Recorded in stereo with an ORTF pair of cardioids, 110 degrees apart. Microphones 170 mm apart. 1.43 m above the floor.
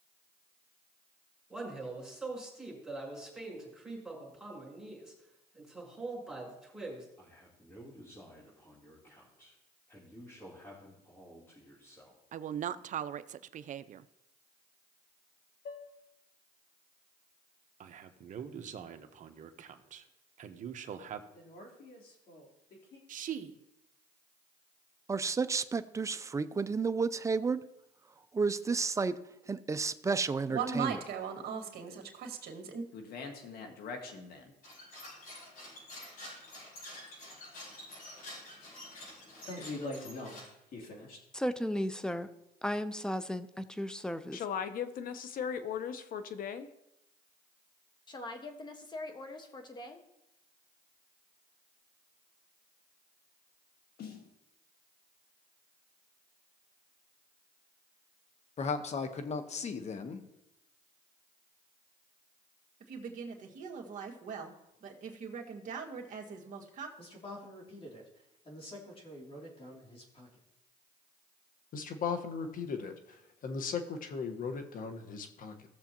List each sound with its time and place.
1.5 s a man speaking: straight ahead, 6 m
7.2 s a man speaking: 15° left, 3.5 m
12.3 s a woman speaking: 50° right, 0.6 m
15.7 s dishes clattering: 60° left, 1.5 m
17.8 s a man speaking: 50° right, 1.1 m
21.3 s a woman speaking: 65° left, 4 m
23.1 s a woman speaking: 50° right, 1.0 m
25.1 s a man speaking: 15° right, 0.5 m
30.5 s a woman speaking: 65° right, 2.0 m
32.9 s a man speaking: 70° left, 1.8 m
34.6 s a squeak: 60° left, 6.5 m
39.5 s a man speaking: 55° left, 3 m
41.3 s a woman speaking: 5° left, 0.6 m
44.3 s a woman speaking: 55° left, 0.9 m
48.1 s a woman speaking: 25° left, 1.5 m
54.0 s a snare drum: 70° left, 1.6 m
58.6 s a man speaking: 40° left, 1.2 m
62.8 s a woman speaking: 50° right, 1.9 m
67.0 s a man speaking: 35° left, 3 m
71.7 s a man speaking: 55° left, 1.4 m